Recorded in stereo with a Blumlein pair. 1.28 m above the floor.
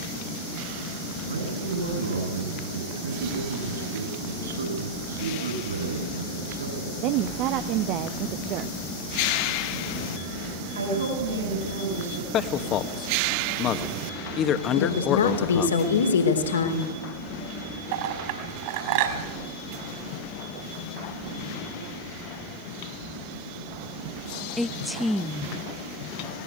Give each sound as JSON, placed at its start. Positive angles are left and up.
{"t": 1.3, "sound": "a man speaking", "azimuth_deg": -65, "distance_m": 9.0}
{"t": 7.0, "sound": "a woman speaking", "azimuth_deg": -40, "distance_m": 1.0}
{"t": 10.8, "sound": "a woman speaking", "azimuth_deg": -70, "distance_m": 7.5}
{"t": 12.3, "sound": "a man speaking", "azimuth_deg": 30, "distance_m": 1.9}
{"t": 14.8, "sound": "a woman speaking", "azimuth_deg": 65, "distance_m": 3.5}
{"t": 17.9, "sound": "a clink", "azimuth_deg": -50, "distance_m": 5.0}
{"t": 24.6, "sound": "a woman speaking", "azimuth_deg": 0, "distance_m": 0.7}